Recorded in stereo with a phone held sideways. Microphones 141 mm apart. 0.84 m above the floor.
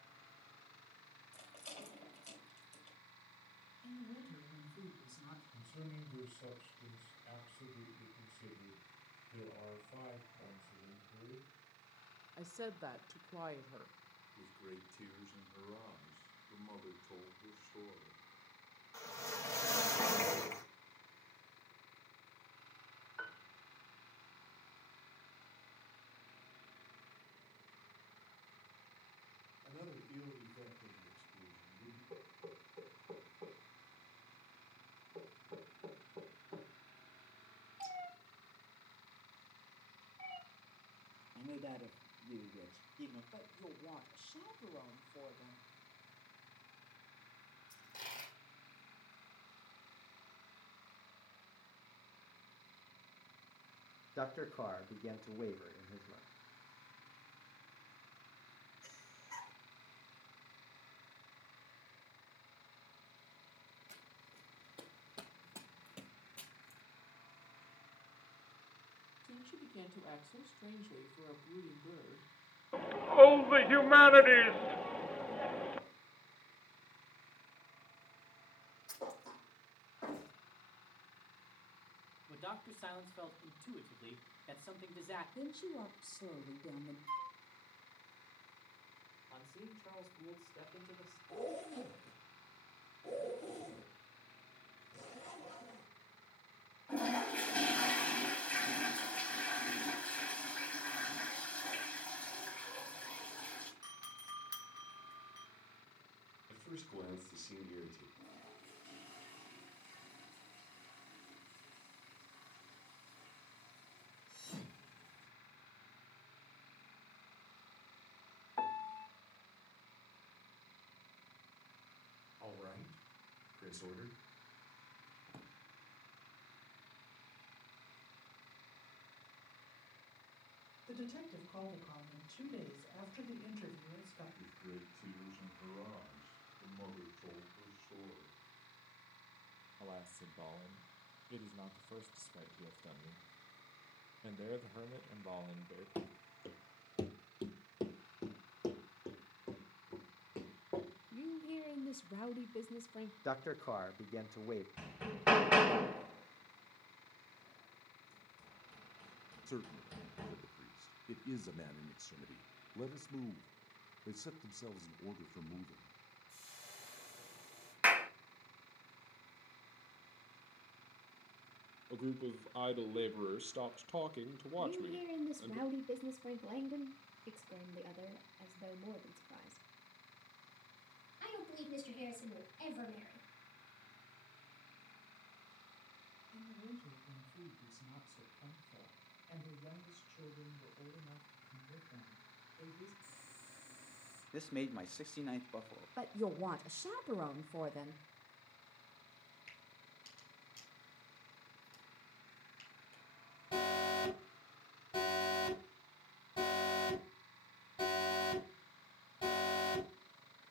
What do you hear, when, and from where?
1.3 s a rattle: 55° left (ahead or behind), 3 m
3.8 s a woman speaking: 30° left (ahead or behind), 7 m
5.5 s a man speaking: 65° left (ahead or behind), 5.5 m
12.4 s a woman speaking: 25° right (ahead or behind), 0.6 m
14.4 s a man speaking: 20° left (ahead or behind), 2 m
18.9 s a whoosh: 20° left (ahead or behind), 1.1 m
23.2 s a piano: 5° left (ahead or behind), 1.2 m
29.6 s a man speaking: 40° right (ahead or behind), 3 m
32.1 s knocking: 35° right (ahead or behind), 1.5 m
37.8 s a cat meowing: 55° right (ahead or behind), 1.1 m
41.4 s a man speaking: 55° right (ahead or behind), 1.0 m
43.3 s a woman speaking: 35° left (ahead or behind), 1.3 m
47.7 s a dropped coin: 70° left (ahead or behind), 3.5 m
54.2 s a man speaking: 25° left (ahead or behind), 0.9 m
58.8 s breathing: 25° left (ahead or behind), 7 m
63.9 s footsteps: 50° right (ahead or behind), 2.5 m; by 66.8 s 25° left (ahead or behind), 1.3 m
69.2 s a woman speaking: 35° left (ahead or behind), 1.8 m
72.7 s a shout: 5° left (ahead or behind), 1.2 m
78.9 s a thud: 25° left (ahead or behind), 7 m
82.3 s a man speaking: 10° left (ahead or behind), 1.7 m
85.3 s a woman speaking: 30° left (ahead or behind), 1.5 m
87.1 s a flute: 80° right, 1.4 m
89.3 s a man speaking: 25° left (ahead or behind), 3.5 m
91.3 s a zipper: 50° left (ahead or behind), 1.7 m
96.9 s a toilet flushing: 10° left (ahead or behind), 1.5 m
103.8 s a doorbell: 25° right (ahead or behind), 1.9 m
106.5 s a man speaking: 60° left (ahead or behind), 5 m
108.2 s a toilet flushing: 15° left (ahead or behind), 6.5 m
114.3 s a thud: 5° left (ahead or behind), 5 m
118.6 s a piano: 15° left (ahead or behind), 1.0 m
122.4 s a man speaking: 20° right (ahead or behind), 2.5 m
125.3 s a drawer: 40° right (ahead or behind), 0.8 m
130.9 s a woman speaking: 30° left (ahead or behind), 3.5 m
134.4 s a man speaking: 20° right (ahead or behind), 2.5 m
139.8 s a man speaking: 40° right (ahead or behind), 0.7 m
145.9 s running footsteps: 15° left (ahead or behind), 1.2 m; by 150.9 s 20° left (ahead or behind), 3.5 m
151.1 s a woman speaking: 35° left (ahead or behind), 0.5 m
153.2 s a man speaking: 20° left (ahead or behind), 0.5 m
154.8 s hammering: 10° right (ahead or behind), 2 m
159.5 s a man speaking: 25° left (ahead or behind), 0.5 m
166.3 s frying: 35° left (ahead or behind), 6.5 m
167.8 s a clap: 10° right (ahead or behind), 0.7 m
171.9 s a man speaking: 45° right (ahead or behind), 0.8 m
174.6 s a woman speaking: 50° right (ahead or behind), 0.9 m
181.2 s a woman speaking: 75° left (ahead or behind), 5 m
186.3 s a woman speaking: 55° left (ahead or behind), 4.5 m
193.0 s boiling: 15° right (ahead or behind), 5.5 m
194.3 s a man speaking: 5° left (ahead or behind), 0.8 m
196.0 s a woman speaking: 15° right (ahead or behind), 0.6 m
199.5 s a crack: 80° left, 4.5 m
203.5 s an alarm: 35° left (ahead or behind), 6.5 m